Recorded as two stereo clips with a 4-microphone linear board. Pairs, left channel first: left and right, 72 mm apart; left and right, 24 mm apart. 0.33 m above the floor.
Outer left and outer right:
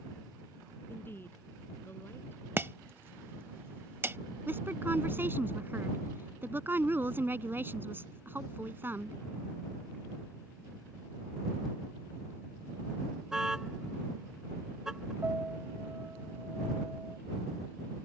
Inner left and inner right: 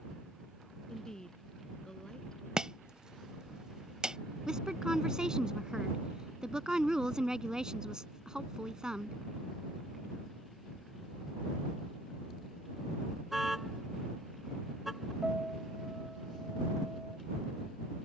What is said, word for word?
Indeed, the light... Whispered conversations were heard. The book on rules and regulations was hopefully thumbed.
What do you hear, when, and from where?
0.9 s a woman speaking: 30° left (ahead or behind)
2.6 s chopping: 35° right (ahead or behind)
4.5 s a woman speaking: 30° right (ahead or behind)
13.3 s a car horn: 10° right (ahead or behind)
15.2 s a piano: 30° right (ahead or behind)